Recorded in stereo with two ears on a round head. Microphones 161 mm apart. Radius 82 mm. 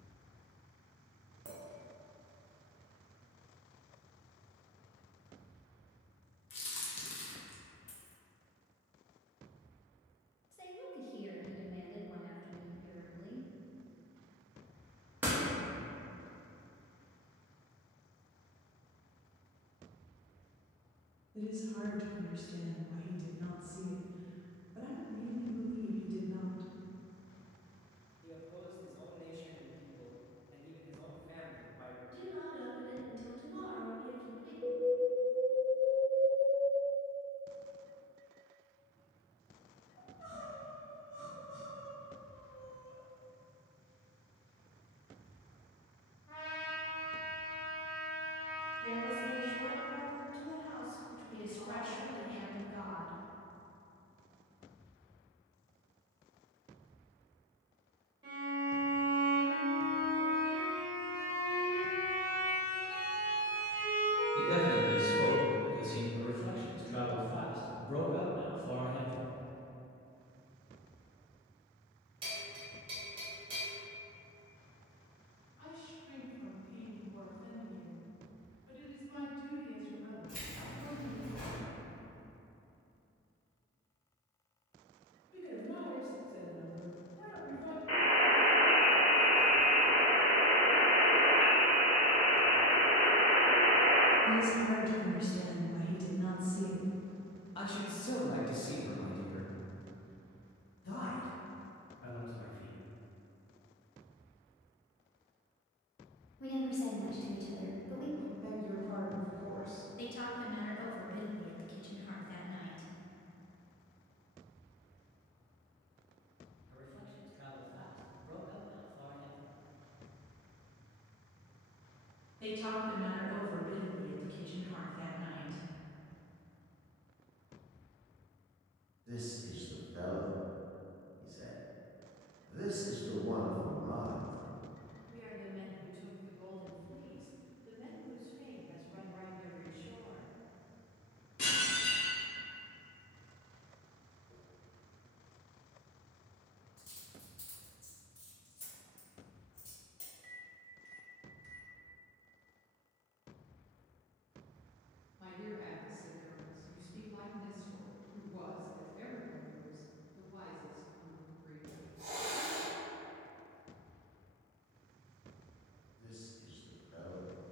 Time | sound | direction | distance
1.4 | a clink | 65° right (ahead or behind) | 0.5 m
6.5 | a crack | 35° left (ahead or behind) | 0.6 m
7.9 | a dropped coin | 40° left (ahead or behind) | 0.7 m
10.5 | a woman speaking | 15° left (ahead or behind) | 0.5 m
15.2 | a door slam | 10° right (ahead or behind) | 0.5 m
21.3 | a woman speaking | 10° right (ahead or behind) | 0.9 m
28.2 | a man speaking | 15° left (ahead or behind) | 0.6 m
32.1 | a woman speaking | 35° right (ahead or behind) | 1.4 m
34.6 | an alarm | 5° right (ahead or behind) | 1.1 m
40.0 | crying | 75° left (ahead or behind) | 0.8 m
46.3 | a trumpet | 20° left (ahead or behind) | 0.7 m
48.8 | a woman speaking | 50° left (ahead or behind) | 1.0 m
51.3 | a woman speaking | 30° left (ahead or behind) | 0.6 m
58.2 | a violin | 25° right (ahead or behind) | 1.1 m
64.3 | a man speaking | 55° left (ahead or behind) | 1.3 m
66.1 | a man speaking | 35° left (ahead or behind) | 2.0 m
72.2 | a bell | 30° right (ahead or behind) | 0.6 m
75.6 | a woman speaking | 70° left (ahead or behind) | 1.6 m
80.3 | keys jangling | 5° left (ahead or behind) | 1.4 m
85.3 | a woman speaking | 25° left (ahead or behind) | 1.6 m
87.9 | a buzzer | 25° left (ahead or behind) | 1.9 m
94.2 | a woman speaking | 55° left (ahead or behind) | 1.6 m
97.5 | a man speaking | 25° left (ahead or behind) | 0.5 m
100.8 | a man speaking | 55° left (ahead or behind) | 0.6 m
106.4 | a woman speaking | 55° left (ahead or behind) | 0.8 m
108.2 | a woman speaking | 20° right (ahead or behind) | 1.2 m
110.0 | a woman speaking | 50° left (ahead or behind) | 0.6 m
116.7 | a man speaking | 65° right (ahead or behind) | 0.9 m
122.4 | a woman speaking | 10° left (ahead or behind) | 1.6 m
129.1 | a man speaking | 60° right (ahead or behind) | 0.8 m
135.1 | a woman speaking | centre (ahead or behind) | 0.8 m
141.4 | dishes clattering | 85° left | 1.5 m
144.3 | a dropped coin | 35° left (ahead or behind) | 1.7 m
150.2 | a microwave | 40° right (ahead or behind) | 0.5 m
155.2 | a woman speaking | 15° left (ahead or behind) | 0.9 m
161.7 | a hiss | 45° right (ahead or behind) | 1.5 m
166.0 | a man speaking | 70° left (ahead or behind) | 0.9 m